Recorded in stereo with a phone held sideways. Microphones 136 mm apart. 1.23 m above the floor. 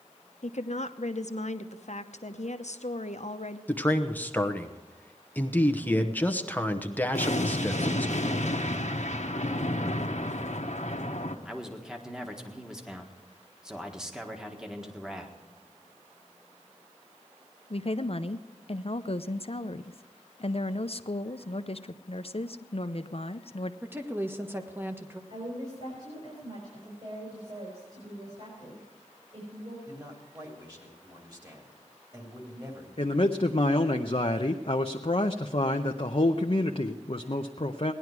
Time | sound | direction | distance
0.4 | a woman speaking | 60° left (ahead or behind) | 0.8 m
3.7 | a man speaking | 15° left (ahead or behind) | 1.0 m
7.1 | an explosion | 60° left (ahead or behind) | 1.0 m
11.4 | a man speaking | 5° right (ahead or behind) | 1.6 m
17.7 | a woman speaking | 50° left (ahead or behind) | 0.6 m
23.8 | a woman speaking | 15° right (ahead or behind) | 1.3 m
25.3 | a woman speaking | 50° right (ahead or behind) | 5.5 m
29.9 | a man speaking | 30° right (ahead or behind) | 3 m
33.0 | a man speaking | 45° left (ahead or behind) | 0.6 m